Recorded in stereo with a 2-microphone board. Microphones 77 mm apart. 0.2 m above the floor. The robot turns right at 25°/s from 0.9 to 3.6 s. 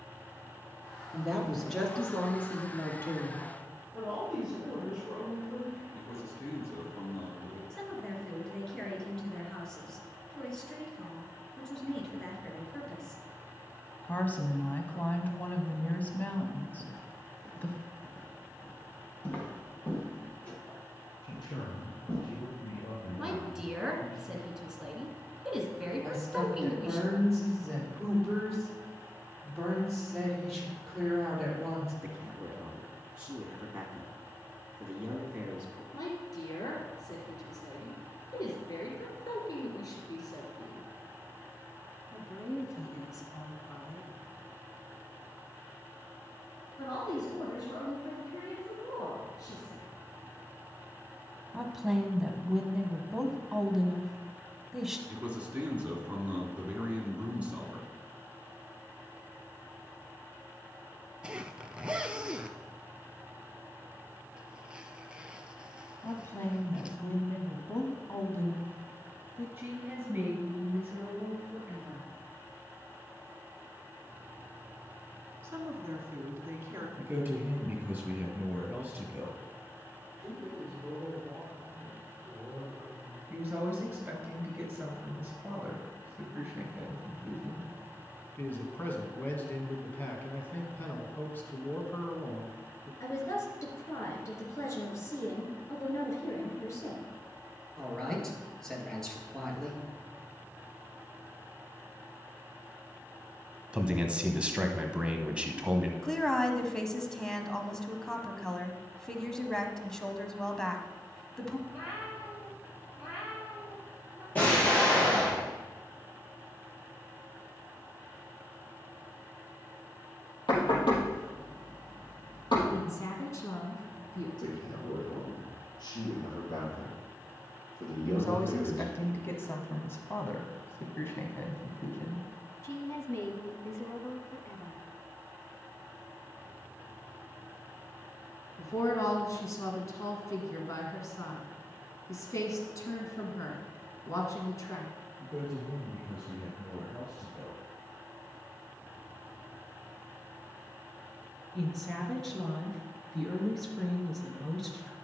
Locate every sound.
1.1 s a woman speaking: 10° right, 2.5 m; by 3.4 s 50° left, 2.5 m
3.9 s a woman speaking: 10° right (ahead or behind), 4.5 m
6.0 s a man speaking: 40° left (ahead or behind), 3.5 m
7.7 s a woman speaking: 10° left (ahead or behind), 3 m
14.0 s a woman speaking: 25° left (ahead or behind), 1.1 m
16.8 s footsteps: 40° left (ahead or behind), 2 m; by 22.2 s 15° left (ahead or behind), 5 m
21.2 s a man speaking: 70° left (ahead or behind), 2.5 m
23.2 s a woman speaking: 10° right (ahead or behind), 2 m
26.0 s a woman speaking: centre (ahead or behind), 5 m
32.0 s a man speaking: 15° right (ahead or behind), 1.8 m
35.9 s a woman speaking: 55° left (ahead or behind), 2.5 m
42.1 s a woman speaking: 45° left (ahead or behind), 2.5 m
46.8 s a woman speaking: 55° left (ahead or behind), 2.5 m
51.5 s a woman speaking: 5° right (ahead or behind), 1.0 m
55.1 s a man speaking: 15° right (ahead or behind), 2 m
61.2 s a zipper: 15° right (ahead or behind), 0.6 m
66.0 s a woman speaking: 30° left (ahead or behind), 1.2 m
69.6 s a woman speaking: 25° right (ahead or behind), 3 m
75.4 s a woman speaking: 30° right (ahead or behind), 1.5 m
77.0 s a man speaking: 20° right (ahead or behind), 3.5 m
80.1 s a man speaking: 5° right (ahead or behind), 4.5 m
83.3 s a woman speaking: 15° right (ahead or behind), 3.5 m
88.4 s a man speaking: 25° left (ahead or behind), 1.7 m
93.0 s a woman speaking: 40° left (ahead or behind), 3 m
97.8 s a man speaking: 10° left (ahead or behind), 3 m
103.7 s a man speaking: 15° right (ahead or behind), 1.0 m
106.0 s a woman speaking: 5° left (ahead or behind), 1.1 m
111.7 s a cat meowing: 10° left (ahead or behind), 5 m
114.3 s an explosion: 20° left (ahead or behind), 5 m
120.5 s knocking: 80° left, 4 m
122.7 s a woman speaking: 40° left (ahead or behind), 2 m
124.4 s a man speaking: 75° left (ahead or behind), 3.5 m
128.1 s a woman speaking: 30° left (ahead or behind), 1.3 m
132.6 s a woman speaking: 40° left (ahead or behind), 1.3 m
138.6 s a woman speaking: 45° left (ahead or behind), 2 m
145.2 s a man speaking: 15° right (ahead or behind), 5 m
151.5 s a woman speaking: 5° left (ahead or behind), 2.5 m